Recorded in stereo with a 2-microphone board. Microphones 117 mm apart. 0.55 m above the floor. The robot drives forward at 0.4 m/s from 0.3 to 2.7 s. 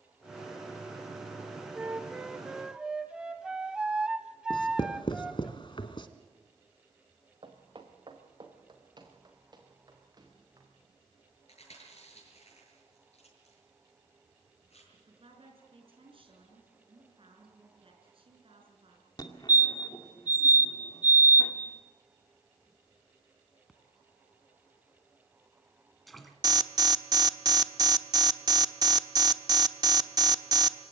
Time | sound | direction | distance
1.8 | a flute | 10° right (ahead or behind) | 0.7 m
4.5 | writing | 45° left (ahead or behind) | 1.4 m
7.4 | footsteps | 50° right (ahead or behind) | 2.5 m
11.5 | chewing | 65° left (ahead or behind) | 8.5 m
14.9 | a woman speaking | 50° right (ahead or behind) | 5.5 m
19.2 | a fire alarm | 35° left (ahead or behind) | 2 m
23.7 | a splash | centre (ahead or behind) | 1.9 m
26.4 | an alarm | 35° right (ahead or behind) | 1.0 m